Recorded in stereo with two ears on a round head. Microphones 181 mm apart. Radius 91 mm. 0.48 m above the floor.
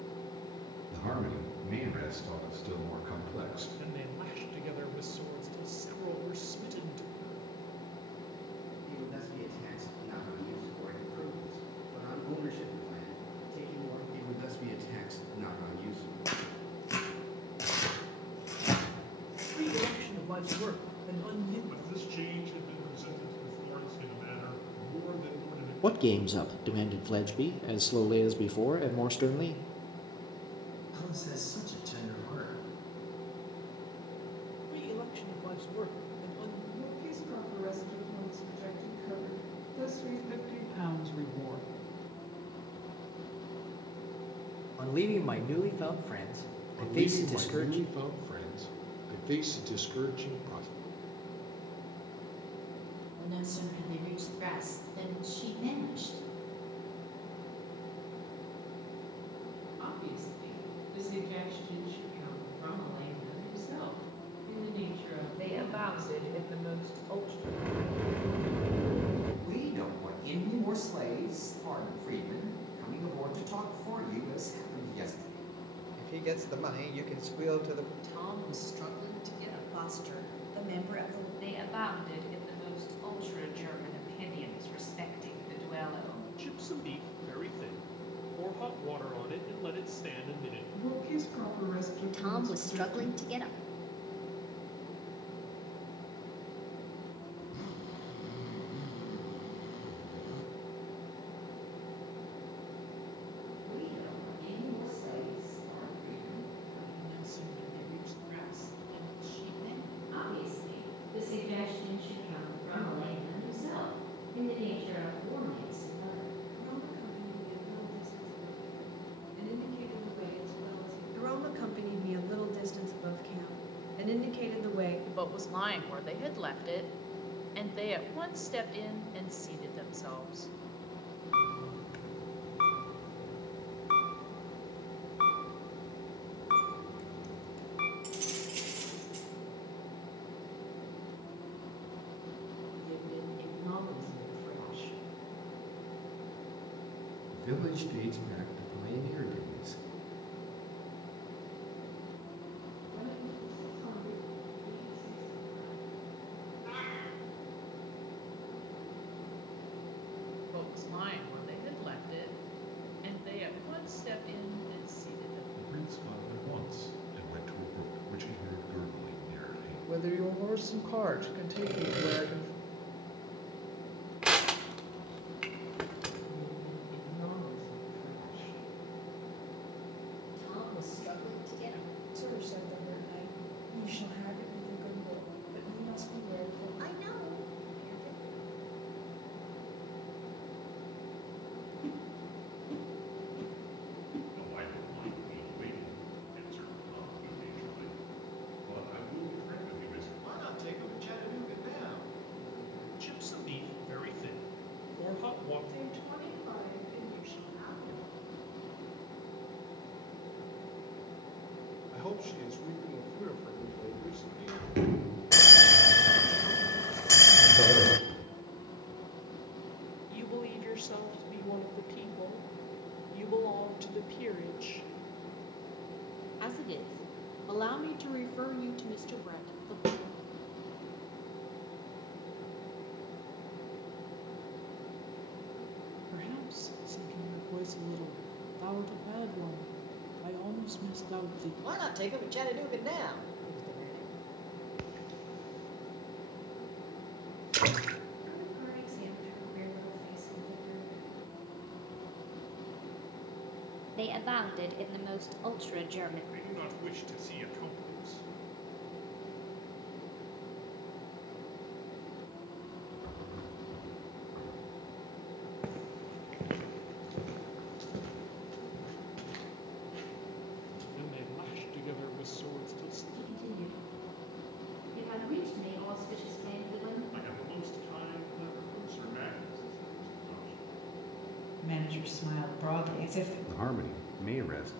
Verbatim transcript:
The Harmony may rest on a still more complex. And they lashed together with swords till several were smitten. They would thus be a tax not on use or improvements, but on ownership of land. Taking more, it would thus be a tax not on use. Free election of life's work and unyin. But this change had been presented to Florence in a manner more than ordinary. What game's up? Demanded Fledgeby, as slowly as before and more sternly. Alice has such a tender heart. Free election of life's work and unyin. Your peace proper rescue funds projected covered. Plus three fifty pounds reward. On leaving my newly found friends, I face a discouraging found friends. I face a discouraging prophet. But no sooner had they reached the grass than she vanished. Obviously, the suggestion should come from Elena himself, in the nature of they abounded in the most ultra. We don't want any more slaves, pardon freedmen, coming aboard to talk for you as happened yesterday. If he gets the money, you can squeal to the... Tom was struggling to get up. Foster, the member of the... They abounded in the most ultra-German opinions respecting the duello. Chip some beef, very thin. Pour hot water on it and let it stand a minute. Your peace proper rescue. Tom was struggling to get up. The boat was lying where they had left it, and they at once stepped in and seated themselves. He had been ignominously thrashed. The village dates back to pioneer days. Running to the six hundred eighty-sixth mile. The boat was lying where they had left it, and they at once stepped in and seated them. The prince got up at once and went to a brook which he heard gurgling near at hand. Whether your horse and cart can take me to where I can... He had been ignominiously thrashed. Tom was struggling to get up. Sir, said the hurt knight, ye shall have it with a good will, but ye must beware, for... I know, he panted. Oh, I don't mind being awakened, answered Tom good-naturedly. But I will be frank with you, mister. Why not take him to Chattanooga now? Chip some beef, very thin. Pour hot water. Say twenty-five, and you shall have him. I hope she is reaping the fruit of her good labors. You believe yourself to be one of the people. You belong to the peerage. As it is, allow me to refer you to Mister Brett, the butler. Perhaps, sinking her voice a little, thou art a bad one. I almost misdoubt thee. Why not take him to Chattanooga now? He was demanding. Ermengarde examined her queer little face and looked very happy. They abounded in the most ultra-German. I do not wish to see a countenance. Together with swords till... He continued. You have reached me, auspicious Dame Gwydlyn. I have a most kind, clever host, Sir Magnus, is the first to vouch. The manager smiled broadly, as if... The Harmony may rest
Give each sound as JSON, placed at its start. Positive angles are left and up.
{"t": 0.9, "sound": "a man speaking", "side_deg": -60, "distance_m": 3.5}
{"t": 3.8, "sound": "a man speaking", "side_deg": -50, "distance_m": 1.8}
{"t": 8.9, "sound": "a man speaking", "side_deg": -15, "distance_m": 9.5}
{"t": 14.1, "sound": "a man speaking", "side_deg": -65, "distance_m": 4.5}
{"t": 16.2, "sound": "tearing paper", "side_deg": 15, "distance_m": 2.5}
{"t": 19.6, "sound": "a man speaking", "side_deg": -10, "distance_m": 2.5}
{"t": 21.7, "sound": "a man speaking", "side_deg": -60, "distance_m": 6.0}
{"t": 25.8, "sound": "a man speaking", "side_deg": 25, "distance_m": 0.8}
{"t": 30.9, "sound": "a man speaking", "side_deg": 20, "distance_m": 5.0}
{"t": 34.7, "sound": "a man speaking", "side_deg": 25, "distance_m": 1.9}
{"t": 36.7, "sound": "a woman speaking", "side_deg": -15, "distance_m": 6.5}
{"t": 40.3, "sound": "a woman speaking", "side_deg": 0, "distance_m": 3.5}
{"t": 44.8, "sound": "a man speaking", "side_deg": 10, "distance_m": 1.4}
{"t": 46.8, "sound": "a man speaking", "side_deg": -20, "distance_m": 1.4}
{"t": 53.2, "sound": "a woman speaking", "side_deg": -25, "distance_m": 8.0}
{"t": 59.8, "sound": "a woman speaking", "side_deg": -25, "distance_m": 9.5}
{"t": 65.4, "sound": "a woman speaking", "side_deg": -10, "distance_m": 1.7}
{"t": 67.4, "sound": "a sliding door", "side_deg": -10, "distance_m": 1.3}
{"t": 69.4, "sound": "a man speaking", "side_deg": -15, "distance_m": 4.0}
{"t": 76.0, "sound": "a man speaking", "side_deg": -35, "distance_m": 1.5}
{"t": 78.0, "sound": "a woman speaking", "side_deg": -20, "distance_m": 3.5}
{"t": 79.7, "sound": "a woman speaking", "side_deg": -50, "distance_m": 3.0}
{"t": 81.4, "sound": "a woman speaking", "side_deg": 5, "distance_m": 4.5}
{"t": 86.4, "sound": "a man speaking", "side_deg": 0, "distance_m": 1.1}
{"t": 90.7, "sound": "a woman speaking", "side_deg": 60, "distance_m": 5.5}
{"t": 92.1, "sound": "a woman speaking", "side_deg": -5, "distance_m": 1.1}
{"t": 97.4, "sound": "a zipper", "side_deg": 65, "distance_m": 2.0}
{"t": 103.7, "sound": "a man speaking", "side_deg": -40, "distance_m": 7.0}
{"t": 107.0, "sound": "a woman speaking", "side_deg": -80, "distance_m": 8.0}
{"t": 110.1, "sound": "a woman speaking", "side_deg": -45, "distance_m": 7.0}
{"t": 116.5, "sound": "a woman speaking", "side_deg": -50, "distance_m": 8.5}
{"t": 121.2, "sound": "a woman speaking", "side_deg": -60, "distance_m": 2.0}
{"t": 125.1, "sound": "a woman speaking", "side_deg": 0, "distance_m": 1.5}
{"t": 131.3, "sound": "a camera shutter", "side_deg": 55, "distance_m": 1.5}
{"t": 138.0, "sound": "keys jangling", "side_deg": -75, "distance_m": 8.0}
{"t": 142.8, "sound": "a woman speaking", "side_deg": -65, "distance_m": 5.0}
{"t": 147.3, "sound": "a man speaking", "side_deg": -65, "distance_m": 3.5}
{"t": 152.9, "sound": "a woman speaking", "side_deg": -20, "distance_m": 5.5}
{"t": 156.6, "sound": "a cat meowing", "side_deg": 0, "distance_m": 7.0}
{"t": 160.4, "sound": "a woman speaking", "side_deg": -45, "distance_m": 2.5}
{"t": 165.6, "sound": "a man speaking", "side_deg": -70, "distance_m": 3.0}
{"t": 169.9, "sound": "a woman speaking", "side_deg": -15, "distance_m": 1.6}
{"t": 171.6, "sound": "sawing", "side_deg": -65, "distance_m": 2.5}
{"t": 174.2, "sound": "crushing", "side_deg": -5, "distance_m": 1.7}
{"t": 176.3, "sound": "a woman speaking", "side_deg": 60, "distance_m": 2.5}
{"t": 180.4, "sound": "a woman speaking", "side_deg": 35, "distance_m": 2.5}
{"t": 182.2, "sound": "a woman speaking", "side_deg": -40, "distance_m": 3.0}
{"t": 186.8, "sound": "a woman speaking", "side_deg": -45, "distance_m": 2.5}
{"t": 191.8, "sound": "a whoosh", "side_deg": -5, "distance_m": 3.0}
{"t": 194.4, "sound": "a man speaking", "side_deg": -65, "distance_m": 8.0}
{"t": 200.2, "sound": "a man speaking", "side_deg": -65, "distance_m": 5.0}
{"t": 203.0, "sound": "a man speaking", "side_deg": 65, "distance_m": 1.8}
{"t": 205.7, "sound": "a woman speaking", "side_deg": -85, "distance_m": 8.0}
{"t": 211.9, "sound": "a man speaking", "side_deg": 5, "distance_m": 1.7}
{"t": 213.6, "sound": "footsteps", "side_deg": -55, "distance_m": 9.5}
{"t": 215.3, "sound": "a bell", "side_deg": 15, "distance_m": 0.8}
{"t": 218.1, "sound": "a splash", "side_deg": -65, "distance_m": 5.5}
{"t": 220.1, "sound": "a woman speaking", "side_deg": 40, "distance_m": 1.2}
{"t": 226.4, "sound": "a woman speaking", "side_deg": 25, "distance_m": 1.1}
{"t": 229.8, "sound": "a snare drum", "side_deg": -35, "distance_m": 1.0}
{"t": 236.1, "sound": "a woman speaking", "side_deg": -30, "distance_m": 0.9}
{"t": 241.6, "sound": "a man speaking", "side_deg": -25, "distance_m": 1.6}
{"t": 244.8, "sound": "a splash", "side_deg": -40, "distance_m": 0.6}
{"t": 248.3, "sound": "a woman speaking", "side_deg": -50, "distance_m": 8.5}
{"t": 254.0, "sound": "a woman speaking", "side_deg": -30, "distance_m": 0.7}
{"t": 256.3, "sound": "a man speaking", "side_deg": -50, "distance_m": 1.8}
{"t": 263.0, "sound": "a thud", "side_deg": -80, "distance_m": 7.0}
{"t": 265.6, "sound": "footsteps", "side_deg": -5, "distance_m": 1.4}
{"t": 270.9, "sound": "a man speaking", "side_deg": 30, "distance_m": 1.3}
{"t": 273.1, "sound": "a woman speaking", "side_deg": -75, "distance_m": 4.5}
{"t": 277.1, "sound": "a man speaking", "side_deg": -40, "distance_m": 5.0}
{"t": 281.6, "sound": "a woman speaking", "side_deg": 30, "distance_m": 3.5}
{"t": 283.5, "sound": "a man speaking", "side_deg": 10, "distance_m": 0.8}